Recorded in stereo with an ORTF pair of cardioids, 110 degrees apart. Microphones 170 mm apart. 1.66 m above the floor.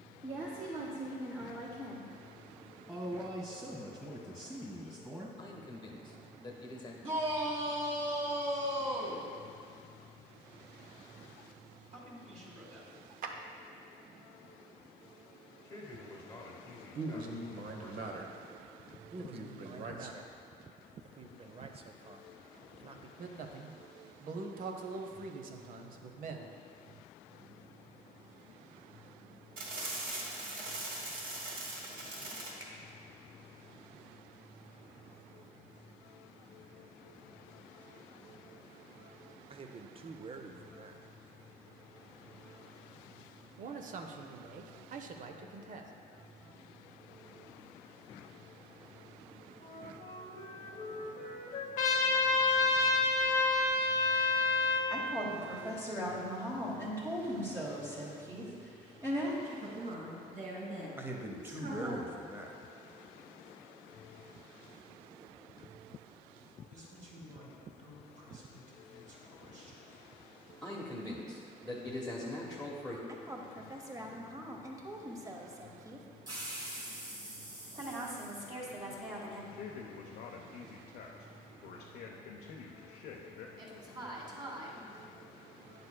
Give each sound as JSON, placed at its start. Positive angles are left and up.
{"t": 0.2, "sound": "a woman speaking", "azimuth_deg": -65, "distance_m": 1.4}
{"t": 2.9, "sound": "a man speaking", "azimuth_deg": -5, "distance_m": 1.5}
{"t": 5.4, "sound": "a man speaking", "azimuth_deg": 25, "distance_m": 1.1}
{"t": 7.0, "sound": "a shout", "azimuth_deg": -35, "distance_m": 1.5}
{"t": 11.9, "sound": "a man speaking", "azimuth_deg": -45, "distance_m": 1.8}
{"t": 13.2, "sound": "a clap", "azimuth_deg": -60, "distance_m": 0.6}
{"t": 15.7, "sound": "a man speaking", "azimuth_deg": 15, "distance_m": 1.1}
{"t": 16.9, "sound": "a man speaking", "azimuth_deg": -55, "distance_m": 1.0}
{"t": 19.1, "sound": "a man speaking", "azimuth_deg": -35, "distance_m": 0.6}
{"t": 23.2, "sound": "a man speaking", "azimuth_deg": -55, "distance_m": 0.9}
{"t": 29.6, "sound": "frying", "azimuth_deg": -65, "distance_m": 2.0}
{"t": 32.6, "sound": "a finger snap", "azimuth_deg": -20, "distance_m": 2.0}
{"t": 39.5, "sound": "a man speaking", "azimuth_deg": -35, "distance_m": 0.6}
{"t": 43.6, "sound": "a man speaking", "azimuth_deg": -50, "distance_m": 0.5}
{"t": 49.6, "sound": "a flute", "azimuth_deg": 50, "distance_m": 1.1}
{"t": 51.8, "sound": "a trumpet", "azimuth_deg": 50, "distance_m": 1.0}
{"t": 54.9, "sound": "a woman speaking", "azimuth_deg": -20, "distance_m": 1.2}
{"t": 59.5, "sound": "a woman speaking", "azimuth_deg": -50, "distance_m": 2.0}
{"t": 61.0, "sound": "a man speaking", "azimuth_deg": -15, "distance_m": 0.8}
{"t": 66.7, "sound": "a man speaking", "azimuth_deg": -50, "distance_m": 1.8}
{"t": 70.6, "sound": "a man speaking", "azimuth_deg": 5, "distance_m": 1.0}
{"t": 73.1, "sound": "a woman speaking", "azimuth_deg": -20, "distance_m": 1.0}
{"t": 76.3, "sound": "a hiss", "azimuth_deg": -25, "distance_m": 1.4}
{"t": 77.7, "sound": "a woman speaking", "azimuth_deg": -40, "distance_m": 2.0}
{"t": 79.5, "sound": "a man speaking", "azimuth_deg": 65, "distance_m": 0.7}
{"t": 83.6, "sound": "a woman speaking", "azimuth_deg": -25, "distance_m": 1.8}